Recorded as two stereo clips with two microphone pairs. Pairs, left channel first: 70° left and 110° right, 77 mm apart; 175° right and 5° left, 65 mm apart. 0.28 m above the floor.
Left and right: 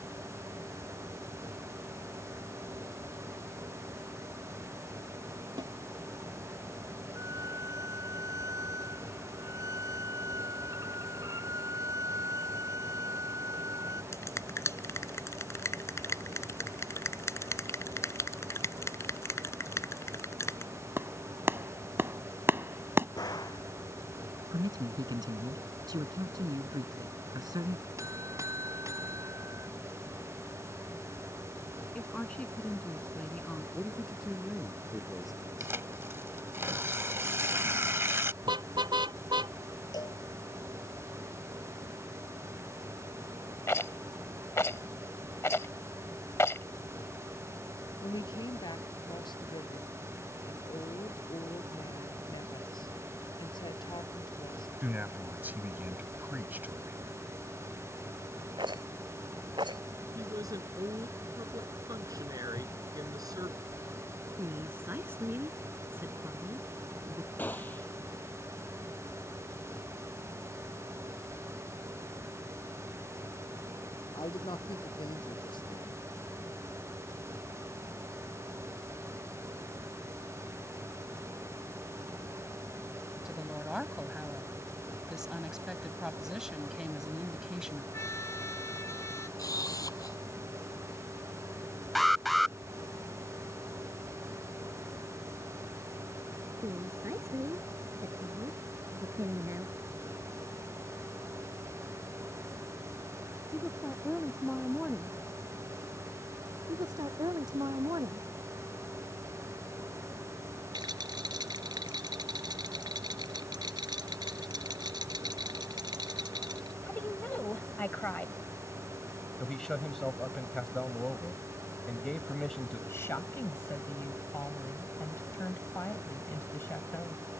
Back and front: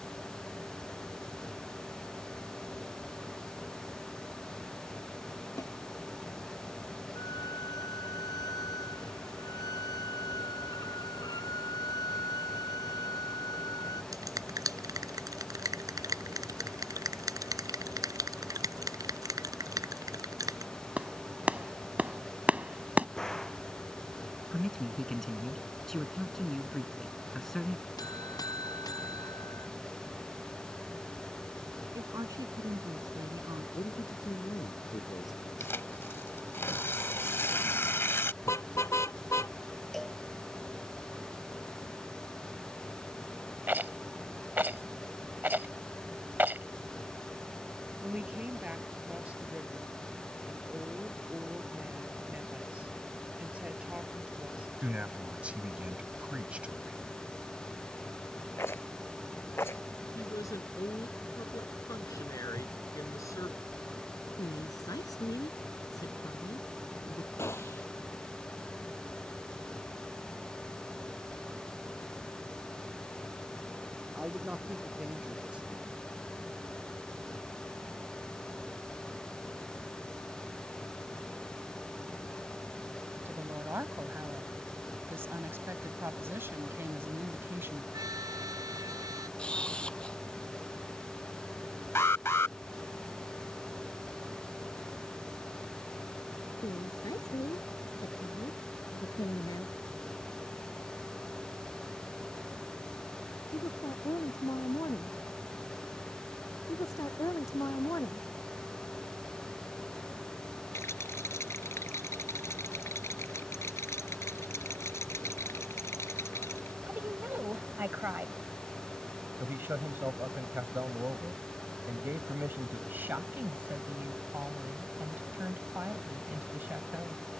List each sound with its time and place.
5.6 s a snare drum: 135° right
7.2 s a violin: 160° right
14.1 s a finger snap: 20° left
21.0 s a clap: 55° right
23.2 s a gunshot: 105° left
24.5 s a man speaking: 90° right
28.0 s a buzzer: 160° right
31.9 s a woman speaking: straight ahead
33.7 s a man speaking: 160° left
35.6 s tearing paper: 145° right
38.4 s a car horn: 130° right
39.9 s a cowbell: 100° left
43.7 s a rattle: 45° left
48.0 s a woman speaking: 75° left
54.8 s a man speaking: 55° right
58.6 s a rattle: 120° right
60.1 s a woman speaking: 145° right
62.5 s a whoosh: 80° left
64.4 s a woman speaking: 165° right
67.4 s a gunshot: 135° left
74.2 s a man speaking: 80° left
83.2 s a woman speaking: 30° right
87.9 s a trumpet: 20° left
89.4 s a camera shutter: 110° left
92.0 s an alarm: 160° left
96.6 s a woman speaking: 160° right
103.5 s a woman speaking: 155° left
106.7 s a woman speaking: 140° right
110.7 s a rattle: 130° right
116.8 s a woman speaking: 25° left
119.4 s a man speaking: 5° right
122.9 s a woman speaking: 40° left